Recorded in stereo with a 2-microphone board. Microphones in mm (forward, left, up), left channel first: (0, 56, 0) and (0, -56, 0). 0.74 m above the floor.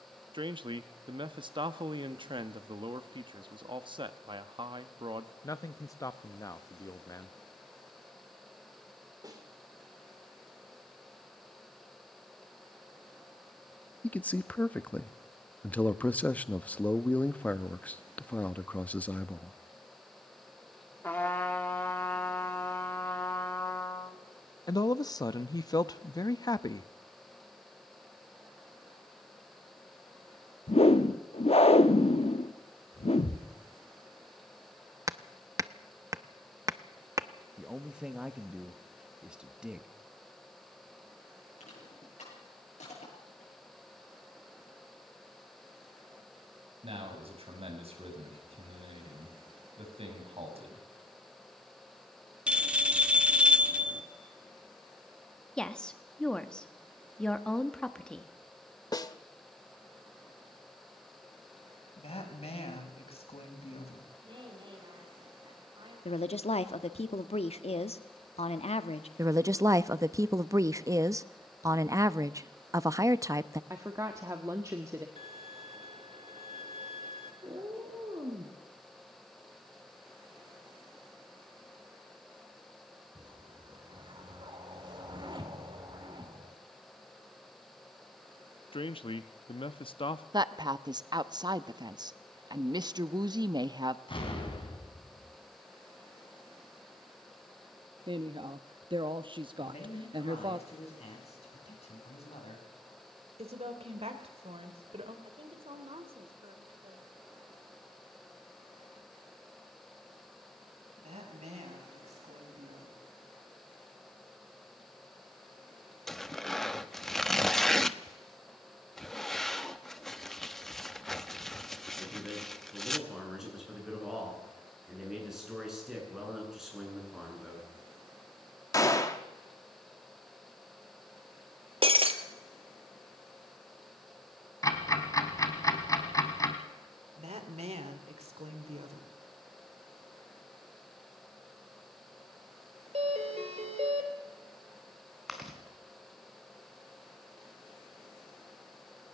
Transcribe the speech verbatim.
Strangely, the Mephistophelian trend of the lower features was offset by a high, broad... Nothing can stop them now, said the old man. He could see perfectly, until a procession of slow-wheeling fireworks defiled across his eyeball. And all of a sudden, he felt very happy. The only thing I can do is to dig. Now it was a tremendous rhythmic conveying. The thing halted. Yes, yours. Your own property. That man, exclaimed the other. The religious life of the people of Brief is, on an average... The religious life of the people of Brief is, on an average, of a higher type than... I forgot to have luncheon today. Strangely, the Mephistoph... That path is outside the fence, and Mister Woozy may have... Anyhow, they're all she's got, and her father... Isabel came back to Florence, but oh, I think it's all nonsense for her today. That man... story stick well enough to swing the farm boat. That man, exclaimed the other.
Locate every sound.
0.3 s a man speaking: 45° right (ahead or behind), 0.9 m
5.4 s a man speaking: 30° left (ahead or behind), 0.6 m
9.2 s a snare drum: 35° right (ahead or behind), 3 m
14.0 s a man speaking: 10° left (ahead or behind), 0.7 m
21.0 s a trumpet: 15° left (ahead or behind), 1.8 m
24.7 s a man speaking: 35° left (ahead or behind), 0.6 m
30.7 s a whoosh: 65° left (ahead or behind), 0.9 m
35.1 s hammering: 30° right (ahead or behind), 0.7 m
37.6 s a man speaking: 10° right (ahead or behind), 0.9 m
41.6 s crushing: 90° left, 9 m
46.8 s a man speaking: 60° right (ahead or behind), 6 m
52.5 s a bell: 10° right (ahead or behind), 1.4 m
55.6 s a woman speaking: 10° left (ahead or behind), 1.4 m
58.9 s a snare drum: 35° left (ahead or behind), 0.9 m
62.0 s a woman speaking: 65° left (ahead or behind), 4.5 m
64.2 s a woman speaking: 45° right (ahead or behind), 4.5 m
66.0 s a woman speaking: 65° left (ahead or behind), 1.0 m
69.2 s a woman speaking: 30° right (ahead or behind), 0.5 m
73.7 s a woman speaking: 25° right (ahead or behind), 1.2 m
75.2 s a violin: 70° right (ahead or behind), 1.8 m
77.4 s a cat meowing: 35° right (ahead or behind), 3.5 m
83.2 s a whoosh: 45° right (ahead or behind), 2 m
88.7 s a man speaking: 50° left (ahead or behind), 0.7 m
90.3 s a woman speaking: 40° right (ahead or behind), 0.7 m
94.1 s an explosion: 50° left (ahead or behind), 4 m
98.1 s a woman speaking: 45° right (ahead or behind), 0.9 m
99.6 s a man speaking: 70° left (ahead or behind), 6.5 m
103.4 s a woman speaking: 60° right (ahead or behind), 2.5 m
105.2 s a woman speaking: 55° right (ahead or behind), 2 m
111.0 s a woman speaking: 80° right, 6.5 m
116.1 s tearing paper: centre (ahead or behind), 0.9 m
122.0 s a man speaking: 5° right (ahead or behind), 9 m
128.7 s a gunshot: 30° left (ahead or behind), 1.3 m
131.8 s breaking glass: 55° right (ahead or behind), 1.5 m
134.6 s ticking: 30° left (ahead or behind), 2 m
137.2 s a woman speaking: 70° right (ahead or behind), 2.5 m
142.9 s a doorbell: 65° right (ahead or behind), 3.5 m
145.3 s chewing: centre (ahead or behind), 3.5 m